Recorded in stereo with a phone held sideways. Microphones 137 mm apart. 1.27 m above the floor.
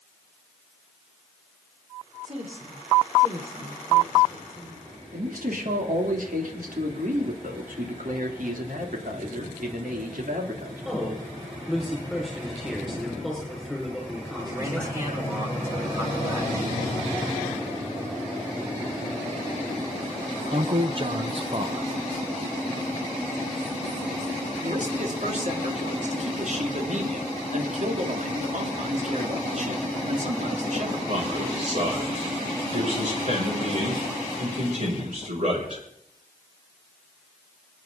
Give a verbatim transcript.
Citizen, citizen, and Mister Shaw always hastens to agree with those who declare he is an advertiser in an age of advertising. Oh, Lucy burst into tears and impulsively threw the book in the console. Ran his hand along until he caught the back. Uncle John's Farm. He listened his first secretary was to keep his sheep at evening and to kill the lion off on his carabao sheep, and sometimes the shepherd. Father sighs, gives his pen a the ink, and continues to write.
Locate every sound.
2.2 s a woman speaking: 50° right (ahead or behind), 3.5 m; by 4.8 s 20° right (ahead or behind), 4.5 m
5.1 s a man speaking: 80° right, 3 m
10.8 s a man speaking: centre (ahead or behind), 5 m
14.4 s a man speaking: 25° right (ahead or behind), 6 m
20.5 s a man speaking: 40° right (ahead or behind), 0.9 m
24.6 s a man speaking: 60° right (ahead or behind), 2 m
31.1 s a man speaking: 60° right (ahead or behind), 6.5 m